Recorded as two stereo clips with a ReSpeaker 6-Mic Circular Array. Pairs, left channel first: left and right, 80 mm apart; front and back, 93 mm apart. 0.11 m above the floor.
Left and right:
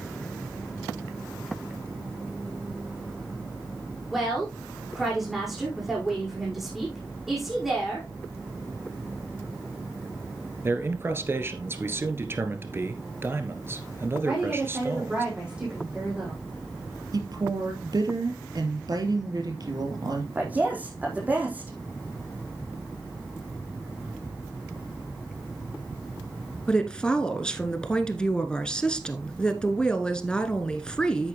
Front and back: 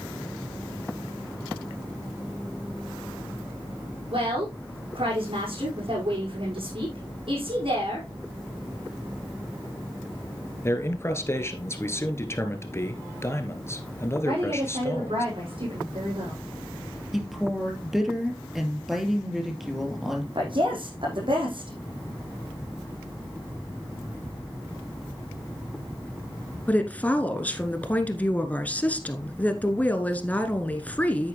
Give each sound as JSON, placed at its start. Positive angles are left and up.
{"t": 4.1, "sound": "a woman speaking", "azimuth_deg": -175, "distance_m": 5.5}
{"t": 10.6, "sound": "a man speaking", "azimuth_deg": -45, "distance_m": 1.4}
{"t": 14.2, "sound": "a woman speaking", "azimuth_deg": -165, "distance_m": 5.5}
{"t": 17.1, "sound": "a woman speaking", "azimuth_deg": -95, "distance_m": 2.5}
{"t": 20.4, "sound": "a woman speaking", "azimuth_deg": -160, "distance_m": 4.5}
{"t": 26.7, "sound": "a woman speaking", "azimuth_deg": 35, "distance_m": 1.2}